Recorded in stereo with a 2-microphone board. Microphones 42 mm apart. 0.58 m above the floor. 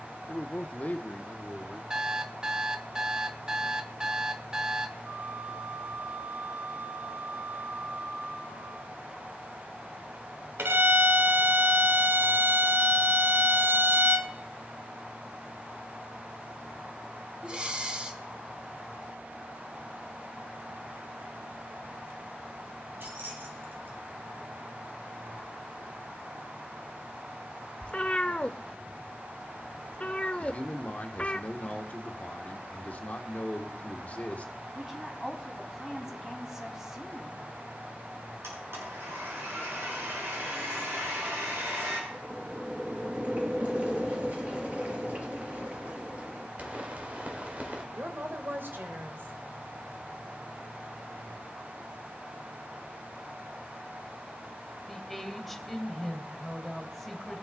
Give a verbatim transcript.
They were both laboring in war. The human mind has no knowledge of the body and does not know it to exist. We cannot alter the plans again so soon. Your mother was generous. The age in him held out secret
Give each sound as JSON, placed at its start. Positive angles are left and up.
{"t": 0.3, "sound": "a man speaking", "side_deg": 25, "distance_m": 0.6}
{"t": 1.9, "sound": "an alarm clock", "side_deg": -15, "distance_m": 0.7}
{"t": 5.0, "sound": "a flute", "side_deg": -50, "distance_m": 5.0}
{"t": 10.6, "sound": "a violin", "side_deg": -80, "distance_m": 1.5}
{"t": 17.4, "sound": "breathing", "side_deg": -25, "distance_m": 1.4}
{"t": 23.0, "sound": "keys jangling", "side_deg": -60, "distance_m": 3.5}
{"t": 27.8, "sound": "a cat meowing", "side_deg": 30, "distance_m": 0.5}
{"t": 30.4, "sound": "a man speaking", "side_deg": 40, "distance_m": 1.4}
{"t": 34.8, "sound": "a woman speaking", "side_deg": -10, "distance_m": 3.5}
{"t": 38.4, "sound": "a blender", "side_deg": -85, "distance_m": 7.0}
{"t": 42.1, "sound": "boiling", "side_deg": -40, "distance_m": 4.5}
{"t": 46.6, "sound": "a pop", "side_deg": -40, "distance_m": 2.0}
{"t": 47.9, "sound": "a woman speaking", "side_deg": -65, "distance_m": 2.0}
{"t": 54.9, "sound": "a woman speaking", "side_deg": 0, "distance_m": 3.0}